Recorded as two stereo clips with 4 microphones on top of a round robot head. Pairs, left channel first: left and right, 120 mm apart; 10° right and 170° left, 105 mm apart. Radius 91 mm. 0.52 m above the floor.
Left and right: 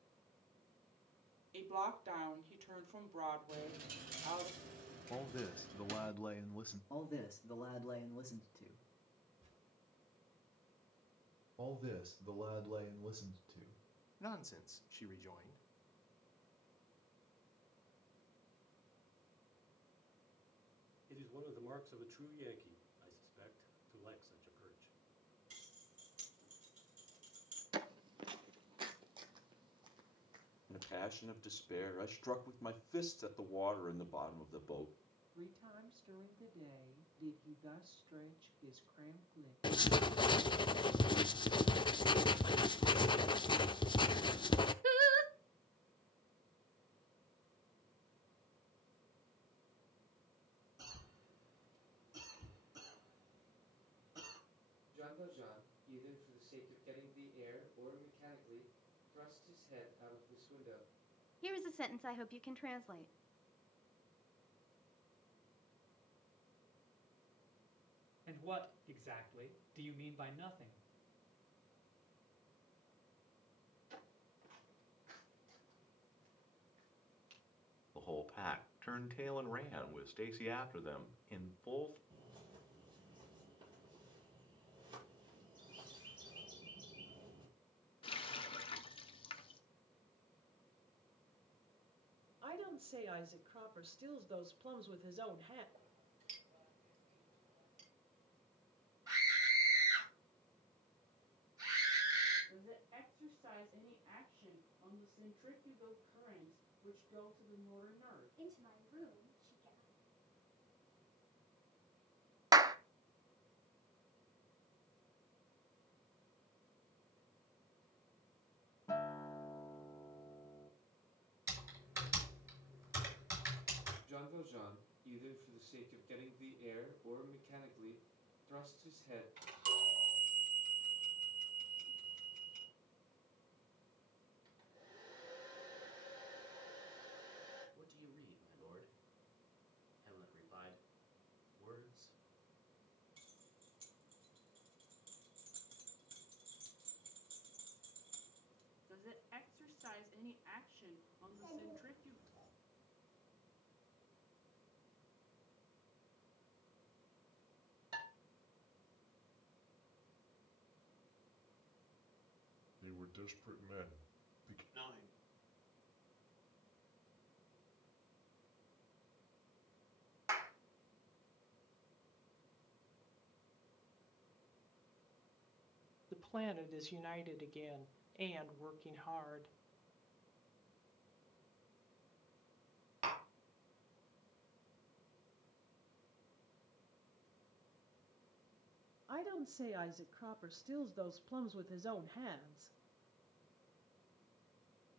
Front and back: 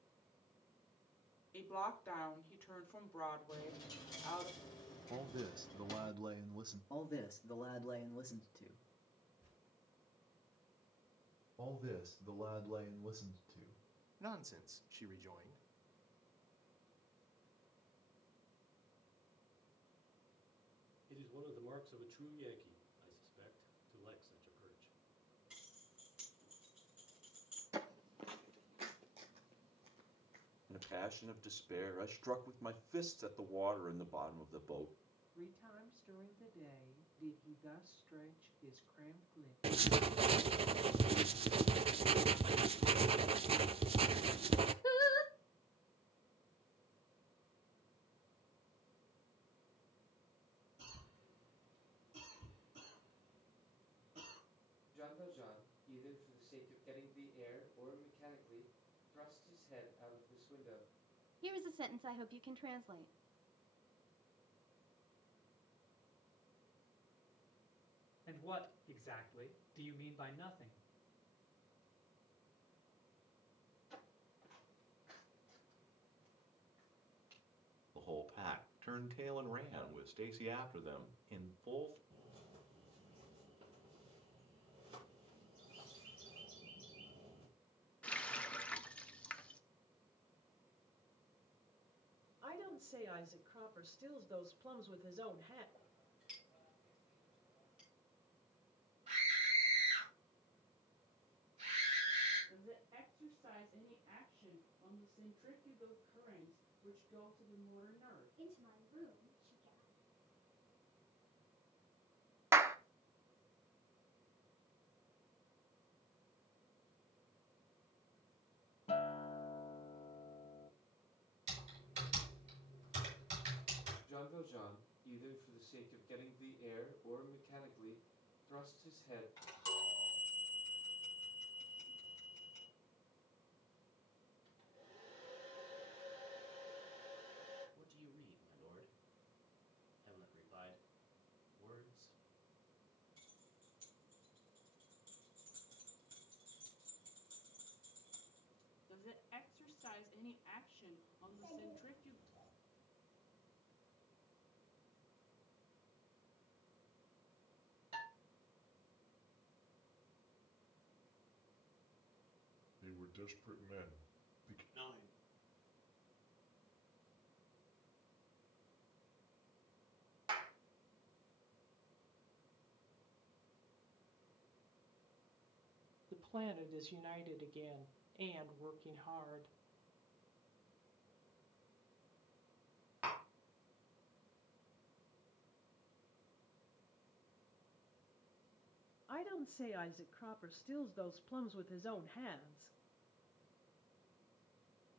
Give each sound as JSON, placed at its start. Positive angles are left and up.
{"t": 1.5, "sound": "a woman speaking", "azimuth_deg": -80, "distance_m": 2.0}
{"t": 3.5, "sound": "a dropped coin", "azimuth_deg": -75, "distance_m": 1.4}
{"t": 5.1, "sound": "a man speaking", "azimuth_deg": 160, "distance_m": 1.0}
{"t": 6.9, "sound": "a man speaking", "azimuth_deg": 35, "distance_m": 1.5}
{"t": 9.4, "sound": "tearing paper", "azimuth_deg": -120, "distance_m": 7.0}
{"t": 11.6, "sound": "a man speaking", "azimuth_deg": -130, "distance_m": 2.0}
{"t": 14.2, "sound": "a man speaking", "azimuth_deg": 135, "distance_m": 1.2}
{"t": 21.1, "sound": "a man speaking", "azimuth_deg": -155, "distance_m": 2.5}
{"t": 25.5, "sound": "keys jangling", "azimuth_deg": -105, "distance_m": 6.0}
{"t": 27.7, "sound": "footsteps", "azimuth_deg": -125, "distance_m": 0.6}
{"t": 30.7, "sound": "a man speaking", "azimuth_deg": 130, "distance_m": 1.6}
{"t": 35.4, "sound": "a woman speaking", "azimuth_deg": -120, "distance_m": 1.7}
{"t": 39.6, "sound": "writing", "azimuth_deg": 140, "distance_m": 0.6}
{"t": 44.8, "sound": "singing", "azimuth_deg": -75, "distance_m": 0.5}
{"t": 50.8, "sound": "a cough", "azimuth_deg": -145, "distance_m": 8.0}
{"t": 54.9, "sound": "a man speaking", "azimuth_deg": -100, "distance_m": 5.5}
{"t": 61.4, "sound": "a woman speaking", "azimuth_deg": 170, "distance_m": 0.9}
{"t": 68.3, "sound": "a man speaking", "azimuth_deg": -65, "distance_m": 3.5}
{"t": 73.9, "sound": "footsteps", "azimuth_deg": -100, "distance_m": 5.5}
{"t": 78.0, "sound": "a man speaking", "azimuth_deg": 165, "distance_m": 1.9}
{"t": 82.1, "sound": "a bird", "azimuth_deg": -140, "distance_m": 6.5}
{"t": 88.0, "sound": "a running tap", "azimuth_deg": 65, "distance_m": 0.9}
{"t": 92.4, "sound": "a woman speaking", "azimuth_deg": -130, "distance_m": 2.0}
{"t": 95.7, "sound": "a clink", "azimuth_deg": -105, "distance_m": 6.5}
{"t": 99.1, "sound": "a scream", "azimuth_deg": -150, "distance_m": 6.5}
{"t": 102.5, "sound": "a woman speaking", "azimuth_deg": -135, "distance_m": 5.0}
{"t": 108.4, "sound": "a woman speaking", "azimuth_deg": -145, "distance_m": 8.5}
{"t": 112.5, "sound": "a clap", "azimuth_deg": -135, "distance_m": 0.8}
{"t": 118.9, "sound": "a guitar", "azimuth_deg": 20, "distance_m": 0.7}
{"t": 121.5, "sound": "typing on a keyboard", "azimuth_deg": -160, "distance_m": 7.0}
{"t": 124.1, "sound": "a man speaking", "azimuth_deg": -60, "distance_m": 4.5}
{"t": 129.4, "sound": "a chime", "azimuth_deg": -75, "distance_m": 3.0}
{"t": 134.4, "sound": "a hair dryer", "azimuth_deg": -140, "distance_m": 6.0}
{"t": 137.8, "sound": "a man speaking", "azimuth_deg": -140, "distance_m": 4.0}
{"t": 143.2, "sound": "keys jangling", "azimuth_deg": -135, "distance_m": 3.0}
{"t": 148.9, "sound": "a woman speaking", "azimuth_deg": -25, "distance_m": 2.0}
{"t": 151.2, "sound": "a child speaking", "azimuth_deg": -150, "distance_m": 5.5}
{"t": 157.9, "sound": "dishes clattering", "azimuth_deg": -145, "distance_m": 6.5}
{"t": 162.8, "sound": "a man speaking", "azimuth_deg": -140, "distance_m": 2.5}
{"t": 164.7, "sound": "a man speaking", "azimuth_deg": -140, "distance_m": 7.5}
{"t": 170.3, "sound": "a clap", "azimuth_deg": -150, "distance_m": 1.6}
{"t": 176.1, "sound": "a woman speaking", "azimuth_deg": -175, "distance_m": 1.4}
{"t": 183.0, "sound": "tapping", "azimuth_deg": -115, "distance_m": 3.5}
{"t": 189.1, "sound": "a woman speaking", "azimuth_deg": -70, "distance_m": 0.7}